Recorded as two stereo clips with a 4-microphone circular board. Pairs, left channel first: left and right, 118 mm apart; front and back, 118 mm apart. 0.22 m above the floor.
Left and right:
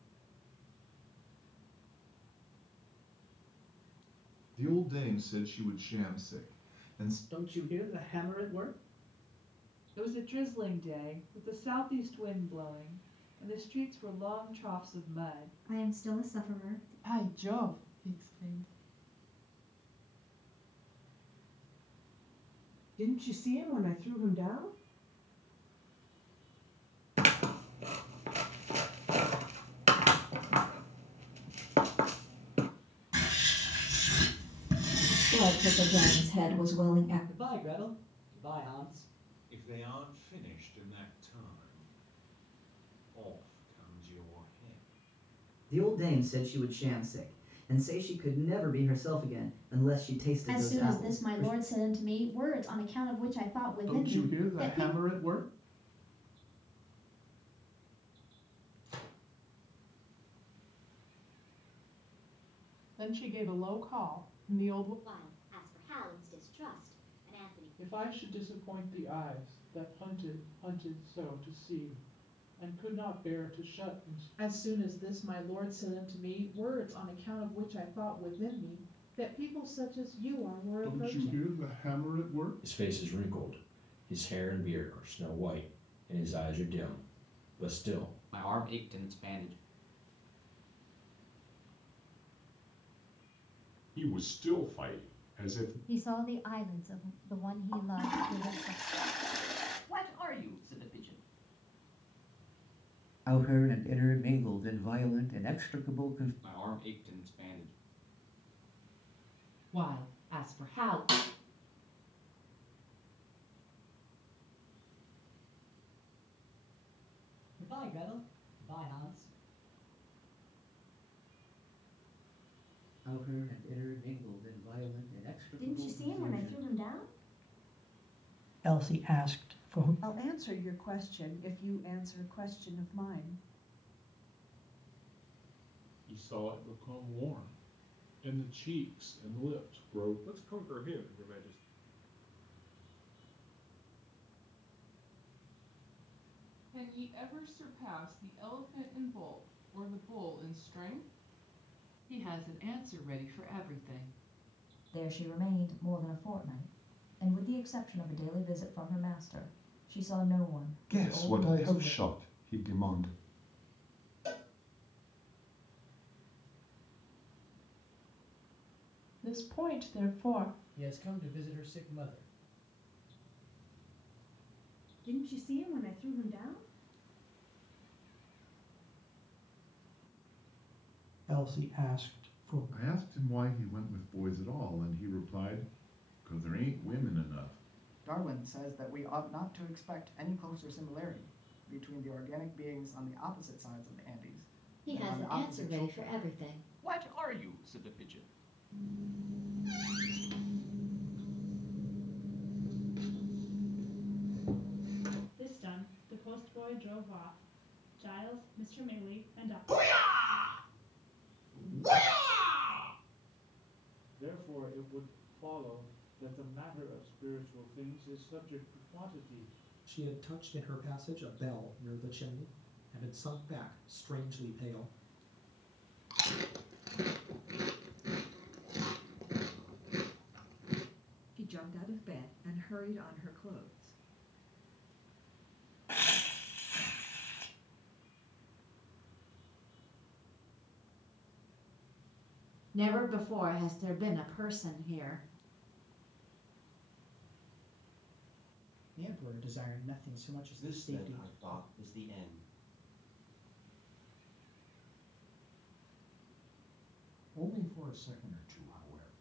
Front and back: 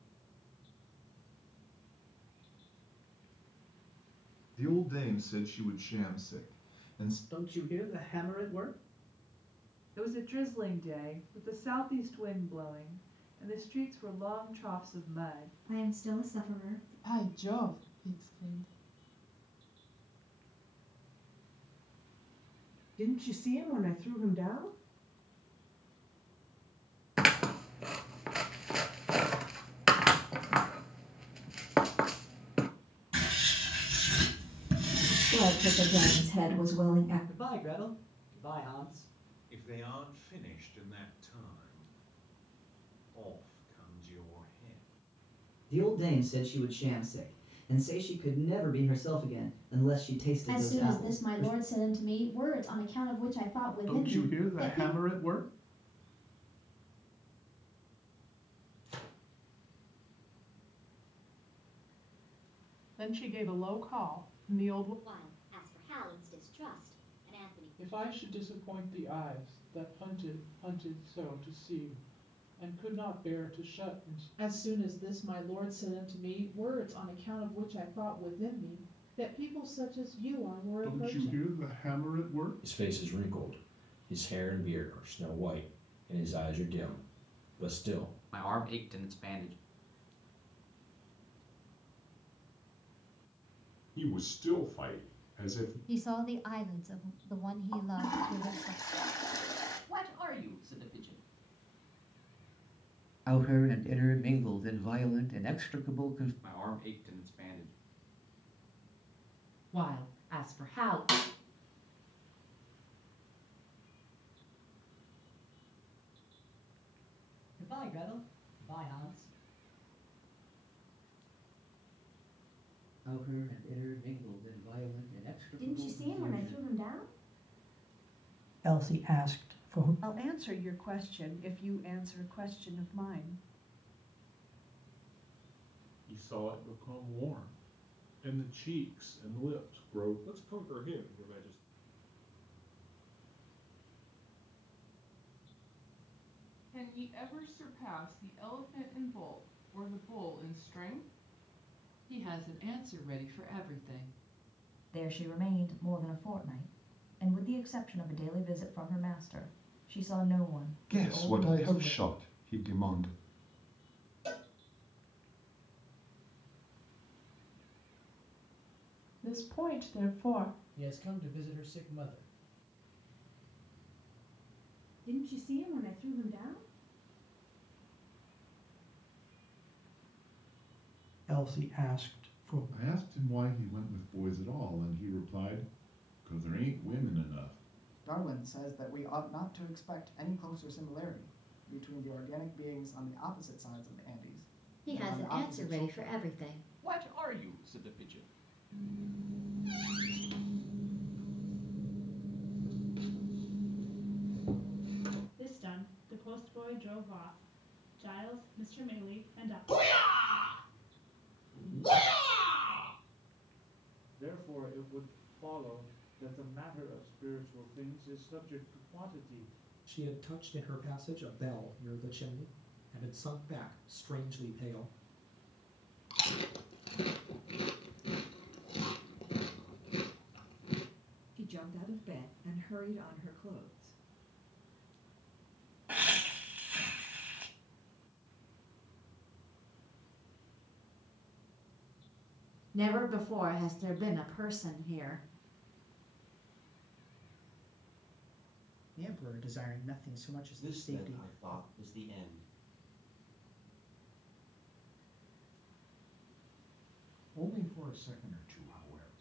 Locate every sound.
4.6 s a man speaking: 75° right, 2.5 m; by 7.2 s 25° right, 2.0 m
7.3 s a man speaking: 75° right, 3.5 m
10.0 s a woman speaking: 115° right, 2 m
15.7 s a woman speaking: 155° right, 3 m
17.0 s a woman speaking: 25° right, 1.3 m
23.0 s a woman speaking: 100° right, 3 m
27.2 s scissors: 95° right, 0.6 m
33.1 s writing: 145° right, 4.5 m
35.3 s a woman speaking: 115° right, 2.5 m
37.3 s a man speaking: 65° right, 3 m
39.5 s a man speaking: 85° right, 4 m
45.7 s a man speaking: 20° right, 2.5 m
50.5 s a woman speaking: 5° right, 1.7 m
53.9 s a man speaking: 70° right, 1.7 m
58.9 s a gunshot: 145° right, 3 m
63.0 s a woman speaking: 105° right, 1.4 m
65.0 s a woman speaking: 145° right, 4.5 m
67.8 s a woman speaking: 140° right, 4 m
74.4 s a woman speaking: 160° right, 3 m
80.8 s a man speaking: 85° right, 4.5 m
82.6 s a man speaking: 150° right, 3 m
88.3 s a man speaking: 85° right, 2 m
94.0 s a man speaking: 15° left, 1.6 m
95.9 s a woman speaking: 85° left, 0.9 m
97.7 s a toilet flushing: 5° left, 1.1 m
99.9 s a man speaking: 150° left, 1.7 m
103.3 s a man speaking: 70° left, 1.0 m
106.4 s a man speaking: 115° right, 3 m
109.7 s a woman speaking: 90° right, 3 m
111.1 s a snare drum: 95° right, 2.5 m
117.6 s a man speaking: 80° right, 4.5 m
123.0 s a man speaking: 145° right, 2.5 m
125.6 s a woman speaking: 140° left, 1.9 m
128.6 s a man speaking: 165° right, 1.0 m
130.0 s a woman speaking: 105° left, 1.2 m
136.1 s a man speaking: 115° right, 3 m
140.2 s a man speaking: 165° right, 2.5 m
146.7 s a woman speaking: 70° right, 1.7 m
152.1 s a woman speaking: 160° right, 2 m
154.9 s a woman speaking: 70° left, 1.7 m
160.9 s a man speaking: 65° left, 1.0 m
164.2 s a cowbell: 150° right, 4 m
169.2 s a woman speaking: 25° left, 1.4 m
170.8 s a man speaking: 160° right, 3.5 m
175.1 s a woman speaking: 175° left, 2.5 m
181.3 s a man speaking: 100° right, 2 m
182.7 s a man speaking: 160° left, 2.5 m
188.1 s a man speaking: 20° right, 1.4 m
194.9 s a woman speaking: 85° right, 3 m
196.8 s a man speaking: 175° left, 1.3 m
198.7 s a squeak: 140° right, 0.6 m
205.4 s a woman speaking: 135° right, 3.5 m
209.7 s a shout: 30° right, 3 m
214.2 s a man speaking: 125° right, 3.5 m
219.9 s a man speaking: 140° right, 3 m
226.1 s chewing: 35° right, 0.9 m
231.4 s a woman speaking: 170° right, 2.5 m
235.9 s laughter: 125° left, 1.0 m
242.7 s a woman speaking: 130° right, 2.5 m
249.0 s a man speaking: 90° right, 3 m
250.6 s a man speaking: 150° right, 4.5 m
257.4 s a man speaking: 115° right, 1.4 m